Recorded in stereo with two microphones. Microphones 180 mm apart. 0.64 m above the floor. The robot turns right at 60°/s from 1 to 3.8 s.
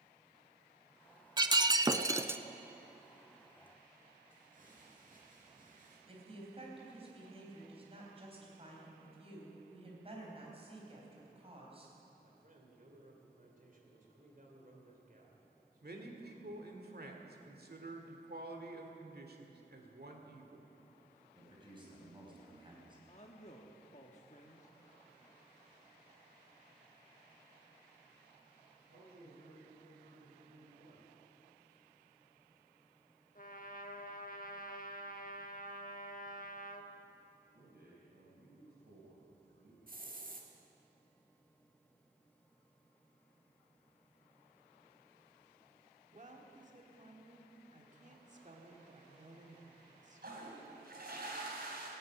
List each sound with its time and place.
1.4 s breaking glass: 25° right (ahead or behind), 0.6 m; by 2.4 s 10° right (ahead or behind), 0.6 m
4.3 s crumpling: 50° right (ahead or behind), 4 m
6.1 s a woman speaking: 30° right (ahead or behind), 3.5 m
12.2 s a man speaking: 50° right (ahead or behind), 3 m
15.8 s a man speaking: 60° right (ahead or behind), 1.9 m
21.4 s a man speaking: 25° right (ahead or behind), 4 m
23.1 s a man speaking: 40° left (ahead or behind), 1.1 m
28.9 s a man speaking: 60° right (ahead or behind), 6.5 m
33.4 s a trumpet: 50° left (ahead or behind), 1.0 m
37.5 s a man speaking: 65° right (ahead or behind), 3.5 m
39.9 s a hiss: 50° right (ahead or behind), 1.7 m
46.1 s a woman speaking: 45° right (ahead or behind), 1.9 m
50.2 s a toilet flushing: 60° right (ahead or behind), 2.5 m